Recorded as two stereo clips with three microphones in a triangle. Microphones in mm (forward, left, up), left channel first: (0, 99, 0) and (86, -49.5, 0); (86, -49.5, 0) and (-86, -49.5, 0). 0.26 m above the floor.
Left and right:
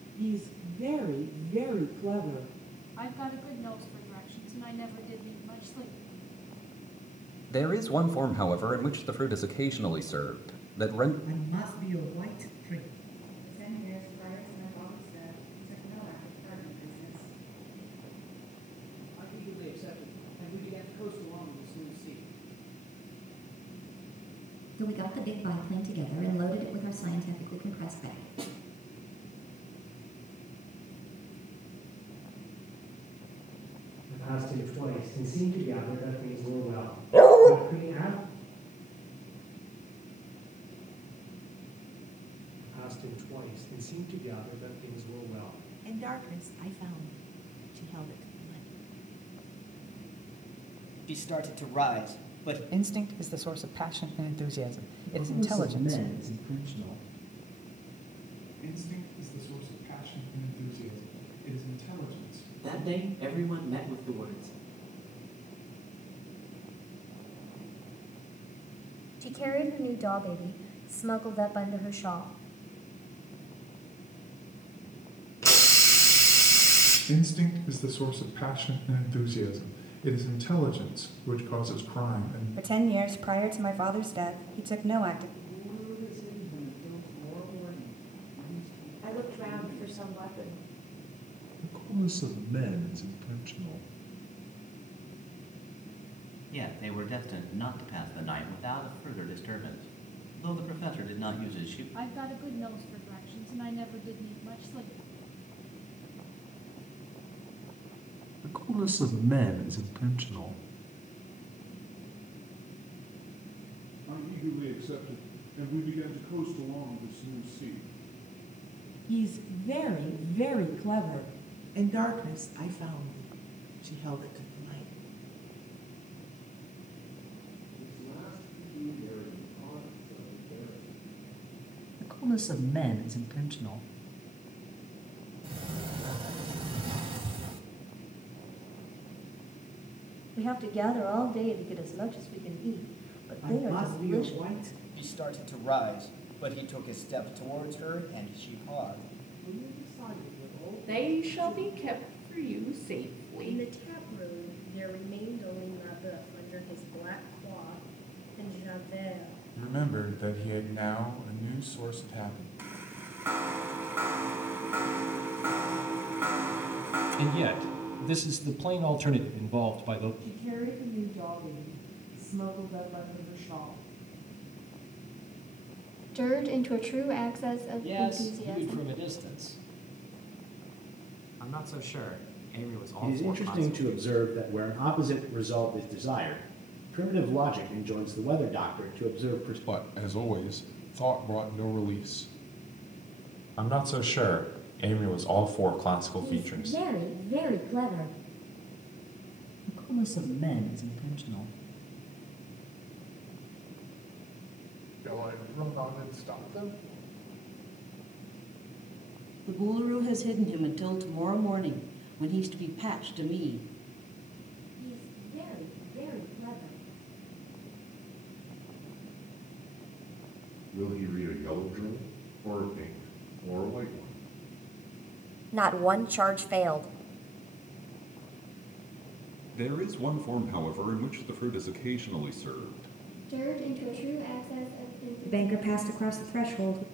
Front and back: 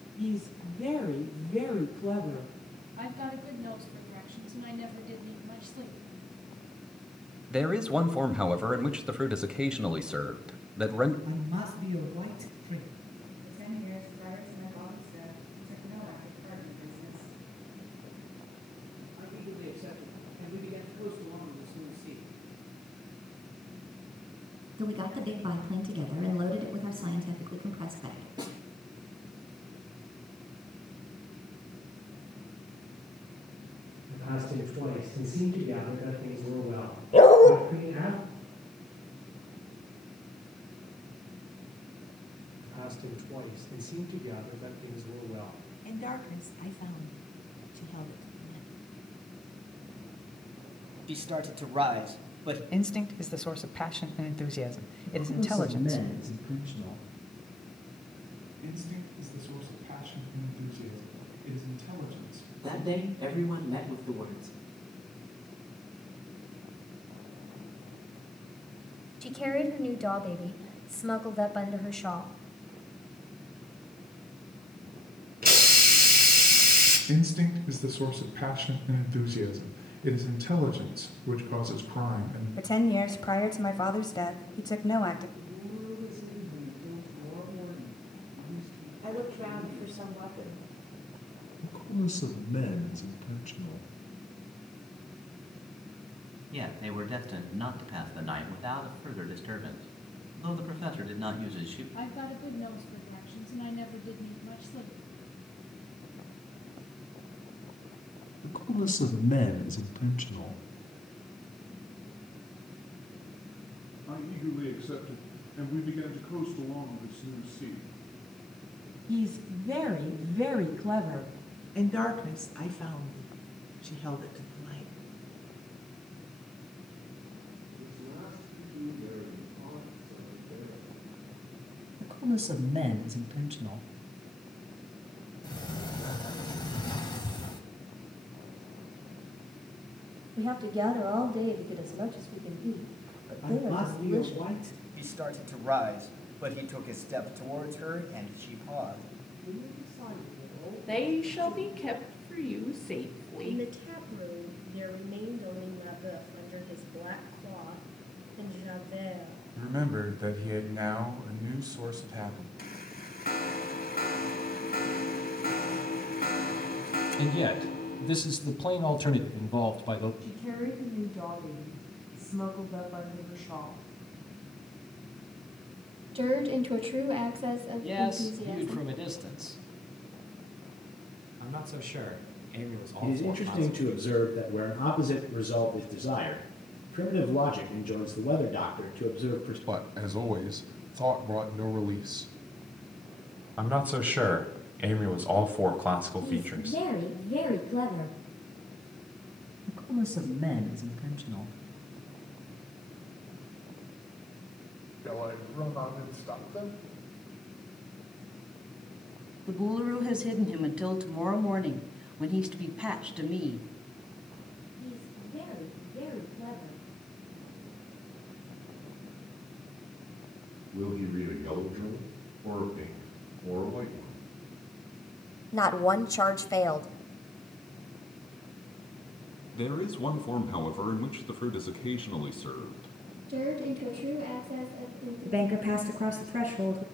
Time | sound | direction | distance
0.2 | a woman speaking | 90° right | 6.5 m
3.0 | a woman speaking | 165° right | 2.5 m
7.5 | a man speaking | 105° left | 1.2 m
11.2 | a man speaking | 135° left | 4 m
13.4 | a woman speaking | 155° left | 4.5 m
19.2 | a man speaking | 175° right | 6 m
24.8 | a woman speaking | 125° left | 3 m
28.4 | a snare drum | 115° right | 5.5 m
34.1 | a man speaking | 175° right | 10 m
37.1 | a dog barking | 45° left | 1.7 m
42.6 | a man speaking | 115° right | 4.5 m
45.9 | a woman speaking | 25° right | 2.5 m
51.1 | a man speaking | 140° left | 1.5 m
52.7 | a man speaking | 80° right | 1.0 m
55.1 | a man speaking | 100° right | 3.5 m
58.6 | a man speaking | 145° left | 7 m
62.6 | a man speaking | 120° right | 8.5 m
69.2 | a woman speaking | 85° left | 1.5 m
75.4 | a hiss | 170° right | 2.5 m
77.1 | a man speaking | straight behind | 3.5 m
82.6 | a woman speaking | 40° right | 1.2 m
85.4 | a woman speaking | 165° right | 5.5 m
89.0 | a woman speaking | 140° right | 7.5 m
91.6 | a man speaking | 40° right | 3.5 m
96.5 | a man speaking | 140° left | 2.5 m
101.9 | a woman speaking | 5° left | 2 m
108.4 | a man speaking | 15° left | 2 m
114.1 | a man speaking | 85° right | 3.5 m
119.1 | a woman speaking | 120° left | 1.5 m
121.8 | a woman speaking | 85° right | 3.5 m
127.8 | a man speaking | 170° left | 7 m
132.0 | a man speaking | 160° right | 1.8 m
135.4 | a sliding door | 40° right | 1.7 m
140.4 | a woman speaking | 165° right | 1.5 m
143.4 | a man speaking | 60° right | 4.5 m
145.0 | a man speaking | 120° left | 1.7 m
149.4 | a woman speaking | 140° right | 7.5 m
150.9 | a woman speaking | 90° right | 4 m
153.4 | a woman speaking | 145° left | 3 m
159.6 | a man speaking | 135° left | 1.7 m
162.6 | a chime | 15° left | 1.1 m
167.2 | a man speaking | 50° right | 1.9 m
170.2 | a woman speaking | 90° right | 2 m
176.2 | a woman speaking | 160° right | 1.8 m
177.8 | a man speaking | 95° right | 2 m
181.4 | a man speaking | 175° right | 2 m
183.0 | a man speaking | 35° right | 2.5 m
189.7 | a man speaking | 135° left | 1.4 m
193.6 | a man speaking | 110° left | 1.4 m
196.2 | a woman speaking | 55° right | 3.5 m
199.7 | a man speaking | 115° left | 1.5 m
205.0 | a man speaking | 80° right | 9 m
209.5 | a woman speaking | 100° right | 2 m
214.8 | a woman speaking | 75° right | 5 m
220.7 | a man speaking | 135° right | 7 m
225.5 | a woman speaking | straight ahead | 0.9 m
229.5 | a man speaking | 55° right | 2.5 m
233.3 | a woman speaking | 160° left | 7.5 m
235.2 | a woman speaking | 150° left | 2.5 m